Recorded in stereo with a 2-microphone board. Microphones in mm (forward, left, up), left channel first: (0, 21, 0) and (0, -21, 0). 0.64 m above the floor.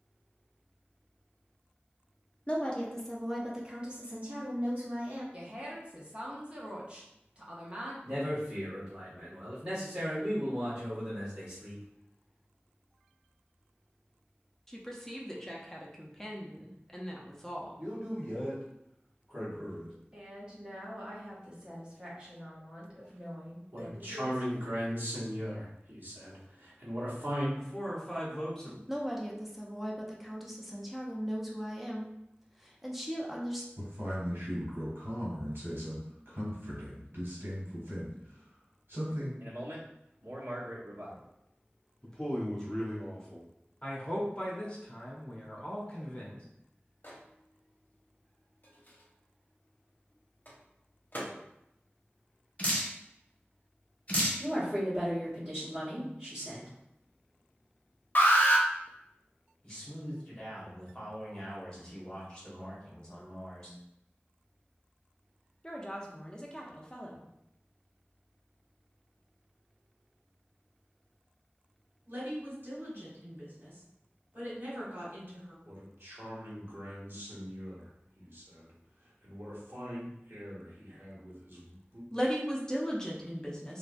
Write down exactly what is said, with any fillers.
Nobody at the Savoy but the Countess of Santiago knows who I am. You heard it sounds a rush. To other man? Never fear, replied Manuel. If necessary, we will watch over them as they sleep. She perceived that Jack had a companion, and that was all. You'll do yet, cried Purvis. And now I have the satisfaction, Armand, of knowing... What a charming Grand Seigneur, he said. And what a fine four or five votes of... Nobody at the Savoy but the Countess of Santiago knows who I am. And she'll understand... But finally she would grow calmer and say some comforting, disdainful thing. Something... In a moment, more Margaret Revival. The pulling was really awful. I hope by this time we are all convinced. You are free to better your condition, Bunny, she said. He smoothed it out in the following hours as he watched the markings on Mars. George Osborne is a capital fellow. Letty was diligent in business, but it never got into her. What a charming Grand Seigneur, he said, and what a fine air he had with his... Letty was diligent in business,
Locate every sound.
2.5 s a woman speaking: 30° left (ahead or behind), 0.7 m; by 5.2 s 55° right (ahead or behind), 1.1 m
5.3 s a woman speaking: 30° right (ahead or behind), 0.9 m
8.1 s a man speaking: 30° right (ahead or behind), 1.7 m
14.7 s a woman speaking: 10° left (ahead or behind), 0.6 m
17.8 s a man speaking: 5° right (ahead or behind), 1.6 m
20.1 s a woman speaking: 20° right (ahead or behind), 1.1 m
23.7 s a man speaking: 55° right (ahead or behind), 1.8 m
27.6 s a man speaking: 10° left (ahead or behind), 0.9 m
28.9 s a woman speaking: 5° right (ahead or behind), 0.5 m
33.8 s a man speaking: 65° right (ahead or behind), 1.7 m
39.4 s a man speaking: 60° right (ahead or behind), 1.3 m
42.0 s a man speaking: 15° left (ahead or behind), 1.0 m
43.8 s a man speaking: 30° left (ahead or behind), 1.0 m
47.0 s a microwave: 45° left (ahead or behind), 0.9 m
52.6 s dripping: 35° left (ahead or behind), 1.3 m
54.4 s a woman speaking: 5° right (ahead or behind), 1.9 m
58.1 s an alarm: 45° left (ahead or behind), 0.7 m
59.6 s a man speaking: 20° left (ahead or behind), 1.6 m
65.6 s a woman speaking: 20° left (ahead or behind), 0.6 m
72.1 s a woman speaking: 55° right (ahead or behind), 1.7 m
75.7 s a man speaking: 65° right (ahead or behind), 1.3 m
82.1 s a woman speaking: 15° left (ahead or behind), 0.6 m